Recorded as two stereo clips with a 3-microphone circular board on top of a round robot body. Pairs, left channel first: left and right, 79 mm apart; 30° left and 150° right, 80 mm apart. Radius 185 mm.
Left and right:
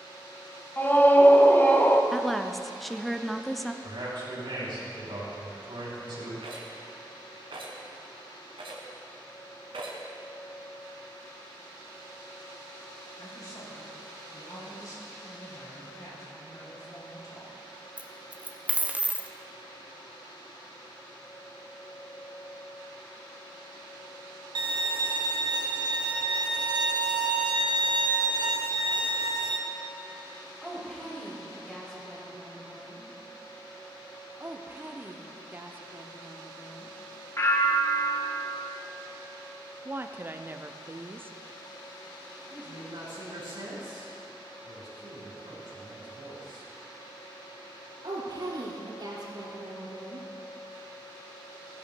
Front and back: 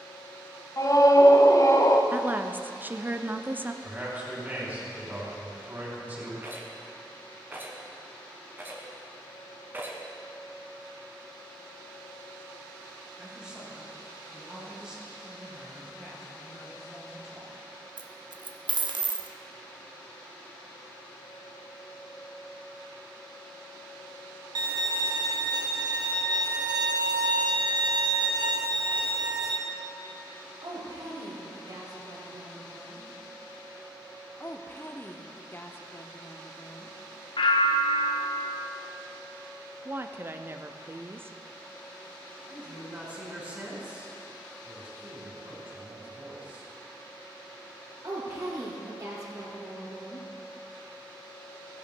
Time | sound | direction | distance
0.8 | a scream | 35° left | 1.1 m
2.1 | a woman speaking | straight behind | 0.8 m
3.8 | a man speaking | 85° right | 4 m
6.4 | a rattle | 85° right | 1.1 m
13.2 | a man speaking | 130° left | 3.5 m
18.0 | a dropped coin | 165° right | 0.8 m
24.6 | a violin | 115° right | 0.5 m
30.6 | a woman speaking | 175° left | 2.5 m
34.4 | a woman speaking | 30° right | 1.2 m
37.4 | a bell | 35° left | 0.8 m
39.9 | a woman speaking | 120° right | 0.8 m
42.5 | a man speaking | 85° right | 4.5 m
48.0 | a woman speaking | 110° right | 4.5 m